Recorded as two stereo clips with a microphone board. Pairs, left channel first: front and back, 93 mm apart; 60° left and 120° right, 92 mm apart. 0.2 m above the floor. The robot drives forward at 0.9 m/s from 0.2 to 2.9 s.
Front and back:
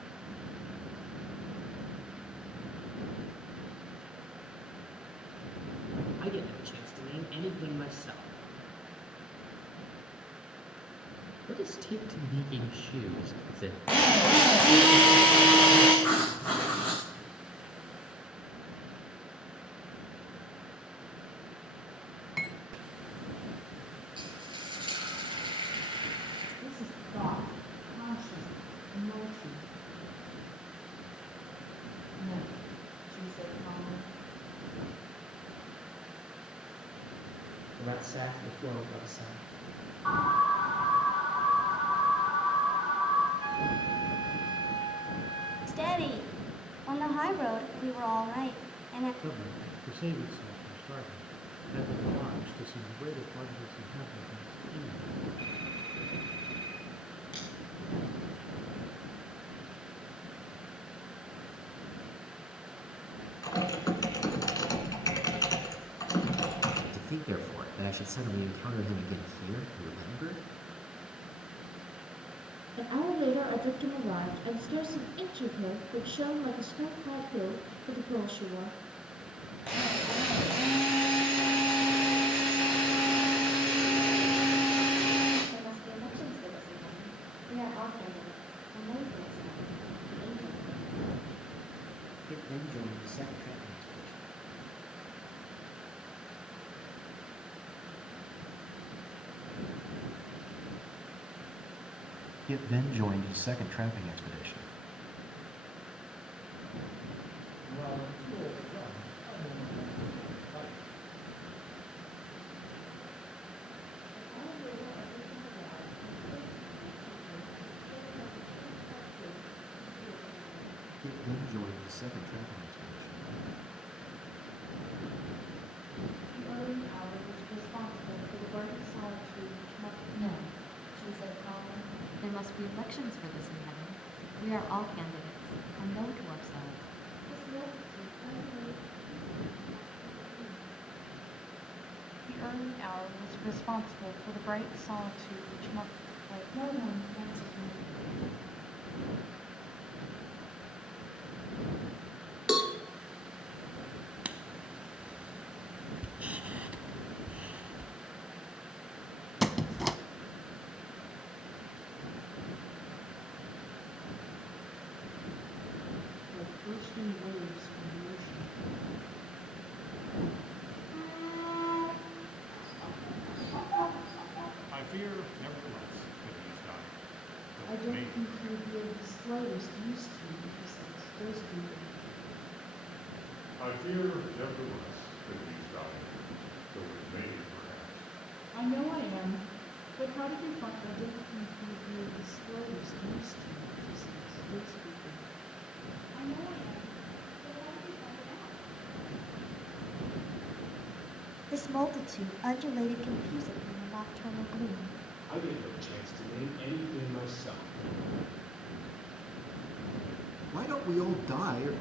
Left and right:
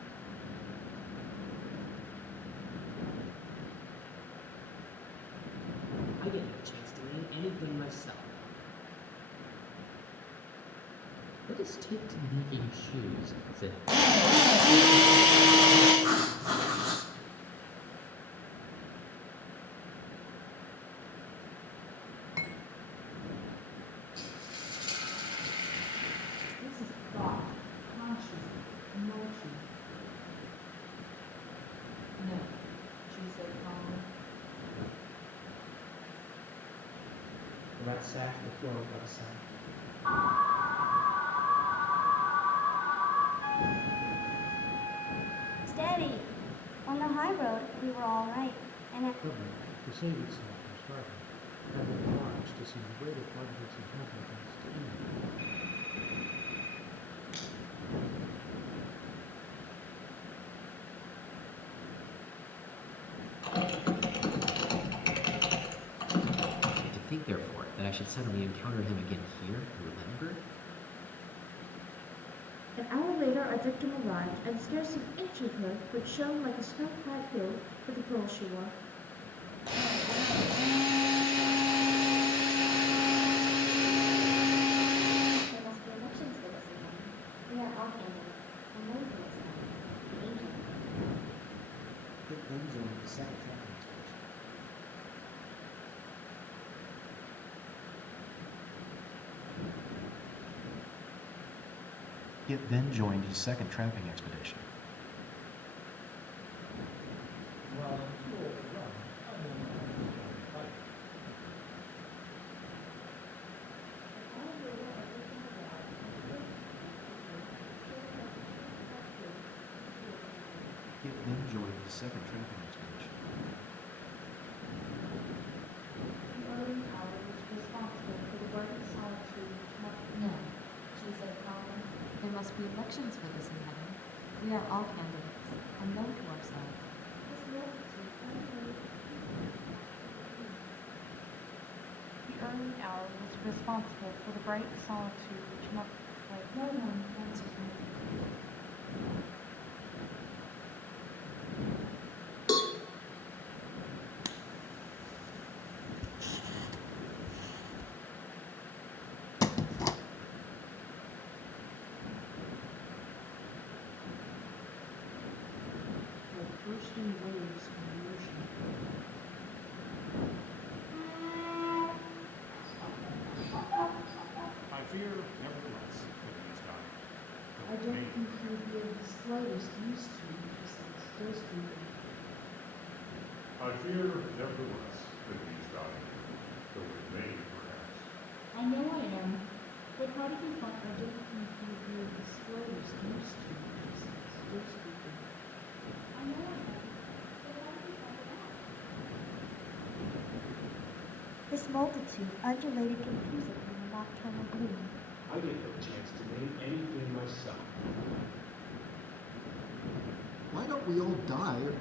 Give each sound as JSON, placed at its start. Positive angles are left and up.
{"t": 6.2, "sound": "a man speaking", "azimuth_deg": 105, "distance_m": 2.0}
{"t": 11.5, "sound": "a man speaking", "azimuth_deg": 100, "distance_m": 3.0}
{"t": 13.9, "sound": "a drill", "azimuth_deg": -70, "distance_m": 6.0}
{"t": 16.0, "sound": "writing", "azimuth_deg": -70, "distance_m": 8.5}
{"t": 22.4, "sound": "cutlery clinking", "azimuth_deg": -90, "distance_m": 0.9}
{"t": 24.2, "sound": "frying", "azimuth_deg": -155, "distance_m": 3.5}
{"t": 26.6, "sound": "a woman speaking", "azimuth_deg": -140, "distance_m": 2.5}
{"t": 32.2, "sound": "a woman speaking", "azimuth_deg": -45, "distance_m": 6.5}
{"t": 37.8, "sound": "a man speaking", "azimuth_deg": -145, "distance_m": 4.5}
{"t": 40.0, "sound": "an alarm", "azimuth_deg": -85, "distance_m": 6.5}
{"t": 43.4, "sound": "a flute", "azimuth_deg": -155, "distance_m": 2.5}
{"t": 45.7, "sound": "a woman speaking", "azimuth_deg": 85, "distance_m": 1.6}
{"t": 49.2, "sound": "a man speaking", "azimuth_deg": -110, "distance_m": 2.0}
{"t": 55.4, "sound": "a phone ringing", "azimuth_deg": -155, "distance_m": 4.5}
{"t": 57.3, "sound": "scissors", "azimuth_deg": -40, "distance_m": 8.5}
{"t": 63.4, "sound": "typing on a keyboard", "azimuth_deg": 40, "distance_m": 1.6}
{"t": 66.9, "sound": "a man speaking", "azimuth_deg": 130, "distance_m": 2.0}
{"t": 72.8, "sound": "a woman speaking", "azimuth_deg": 180, "distance_m": 2.5}
{"t": 79.7, "sound": "a drill", "azimuth_deg": -80, "distance_m": 7.0}
{"t": 85.5, "sound": "a woman speaking", "azimuth_deg": -105, "distance_m": 6.0}
{"t": 92.3, "sound": "a man speaking", "azimuth_deg": -80, "distance_m": 3.0}
{"t": 102.5, "sound": "a man speaking", "azimuth_deg": 175, "distance_m": 1.0}
{"t": 107.6, "sound": "a man speaking", "azimuth_deg": -55, "distance_m": 6.0}
{"t": 114.2, "sound": "a woman speaking", "azimuth_deg": -30, "distance_m": 6.0}
{"t": 121.0, "sound": "a man speaking", "azimuth_deg": 145, "distance_m": 1.5}
{"t": 126.3, "sound": "a woman speaking", "azimuth_deg": -85, "distance_m": 6.0}
{"t": 130.1, "sound": "a woman speaking", "azimuth_deg": -85, "distance_m": 8.5}
{"t": 132.2, "sound": "a woman speaking", "azimuth_deg": 75, "distance_m": 1.6}
{"t": 137.3, "sound": "a woman speaking", "azimuth_deg": -150, "distance_m": 3.0}
{"t": 142.3, "sound": "a woman speaking", "azimuth_deg": -75, "distance_m": 1.1}
{"t": 146.5, "sound": "a woman speaking", "azimuth_deg": -65, "distance_m": 5.5}
{"t": 152.5, "sound": "a cowbell", "azimuth_deg": 95, "distance_m": 1.5}
{"t": 154.2, "sound": "writing", "azimuth_deg": -115, "distance_m": 0.7}
{"t": 159.4, "sound": "a squeak", "azimuth_deg": 90, "distance_m": 0.5}
{"t": 166.3, "sound": "a woman speaking", "azimuth_deg": -160, "distance_m": 1.9}
{"t": 170.9, "sound": "a shout", "azimuth_deg": -50, "distance_m": 6.5}
{"t": 174.7, "sound": "a man speaking", "azimuth_deg": -125, "distance_m": 1.9}
{"t": 177.7, "sound": "a woman speaking", "azimuth_deg": -85, "distance_m": 7.5}
{"t": 183.6, "sound": "a man speaking", "azimuth_deg": -60, "distance_m": 7.0}
{"t": 188.5, "sound": "a woman speaking", "azimuth_deg": 75, "distance_m": 2.5}
{"t": 190.8, "sound": "a woman speaking", "azimuth_deg": -50, "distance_m": 2.5}
{"t": 196.1, "sound": "a woman speaking", "azimuth_deg": -85, "distance_m": 5.0}
{"t": 201.5, "sound": "a woman speaking", "azimuth_deg": 90, "distance_m": 1.0}
{"t": 205.3, "sound": "a man speaking", "azimuth_deg": -90, "distance_m": 7.5}
{"t": 210.5, "sound": "a man speaking", "azimuth_deg": -130, "distance_m": 1.6}